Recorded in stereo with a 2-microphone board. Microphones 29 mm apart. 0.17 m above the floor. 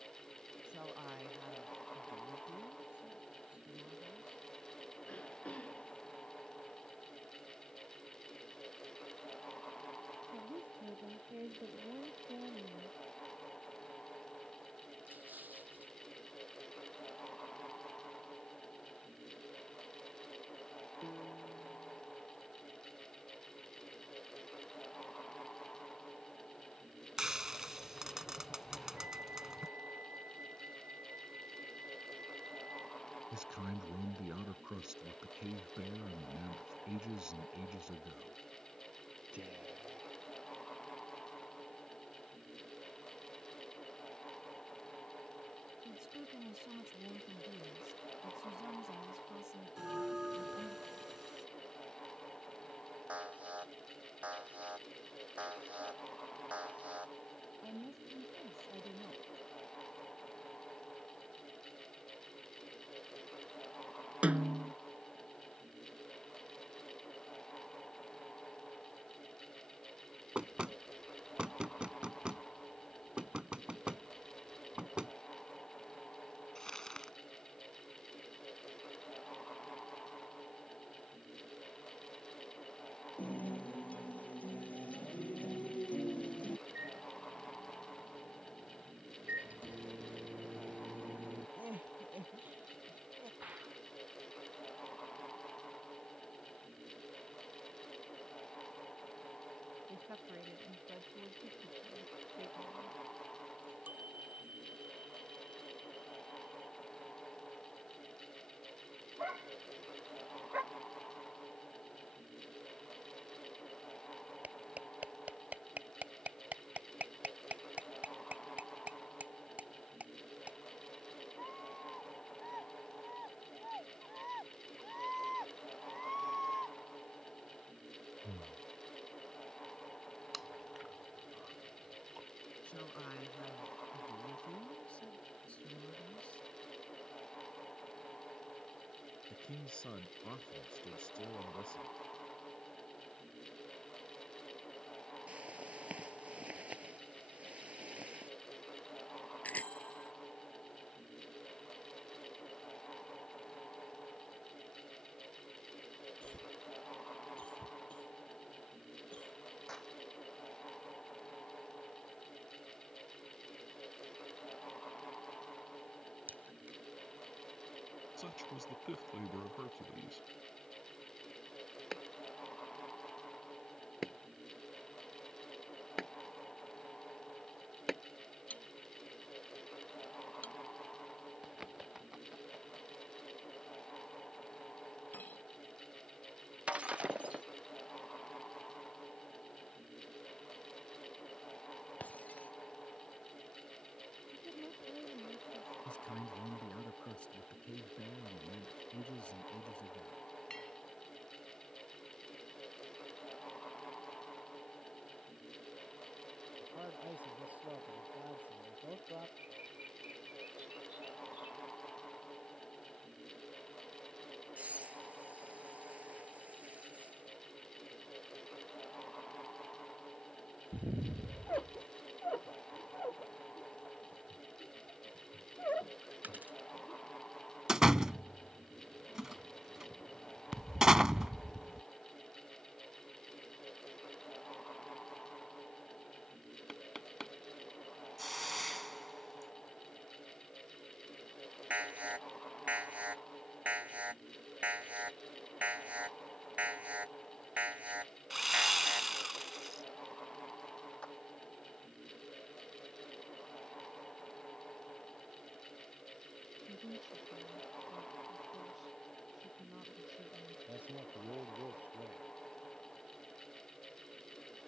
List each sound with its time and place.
0.7 s a woman speaking: 35° right (ahead or behind)
5.1 s throat clearing: 45° left (ahead or behind)
10.3 s a woman speaking: 65° right (ahead or behind)
15.1 s an explosion: 80° right
21.0 s a piano: 35° left (ahead or behind)
27.2 s frying: 20° right (ahead or behind)
29.0 s a flute: 90° right
33.3 s a man speaking: 25° right (ahead or behind)
39.3 s whispering: 40° right (ahead or behind)
45.9 s a woman speaking: 20° right (ahead or behind)
49.8 s a bell: 15° right (ahead or behind)
53.1 s an alarm: 50° right (ahead or behind)
57.6 s a woman speaking: centre (ahead or behind)
64.2 s a snare drum: 45° right (ahead or behind)
70.3 s knocking: 35° right (ahead or behind)
76.5 s crumpling: 25° left (ahead or behind)
83.2 s a guitar: 65° left (ahead or behind)
86.7 s a microwave: 65° right (ahead or behind)
91.6 s crying: 75° right (ahead or behind)
93.4 s a gunshot: 55° right (ahead or behind)
99.9 s a woman speaking: 75° right (ahead or behind)
103.6 s a chime: 75° right (ahead or behind)
109.2 s a dog barking: 50° right (ahead or behind)
114.4 s cutlery clinking: 60° right (ahead or behind)
121.4 s a scream: 10° left (ahead or behind)
128.2 s breathing: 45° left (ahead or behind)
130.3 s chewing: centre (ahead or behind)
132.6 s a woman speaking: 45° left (ahead or behind)
139.3 s a man speaking: 35° left (ahead or behind)
145.3 s a whoosh: 45° right (ahead or behind)
149.4 s a bicycle bell: 60° left (ahead or behind)
156.2 s a cough: 40° left (ahead or behind)
159.7 s a clap: 15° left (ahead or behind)
166.3 s a crack: 80° right
168.2 s a man speaking: 5° left (ahead or behind)
171.9 s a clap: 5° left (ahead or behind)
178.5 s a bell: 55° left (ahead or behind)
181.4 s a bird: 10° right (ahead or behind)
185.1 s cutlery clinking: 80° left
186.7 s breaking glass: 45° right (ahead or behind)
192.0 s breaking glass: 55° left (ahead or behind)
194.3 s a woman speaking: 10° left (ahead or behind)
195.8 s a man speaking: 40° left (ahead or behind)
200.5 s a clink: 25° left (ahead or behind)
206.6 s a man speaking: 60° right (ahead or behind)
209.4 s a bird: 60° right (ahead or behind)
214.6 s breathing: 55° right (ahead or behind)
221.4 s a squeak: 60° left (ahead or behind)
226.2 s a dropped coin: 65° right (ahead or behind)
227.7 s a door slam: 20° right (ahead or behind)
236.7 s knocking: 15° left (ahead or behind)
238.2 s a hiss: 5° left (ahead or behind)
241.7 s an alarm: 50° right (ahead or behind)
248.3 s sawing: 5° right (ahead or behind)
251.0 s a clap: 40° left (ahead or behind)
256.6 s a woman speaking: 5° right (ahead or behind)
260.7 s a man speaking: 70° right (ahead or behind)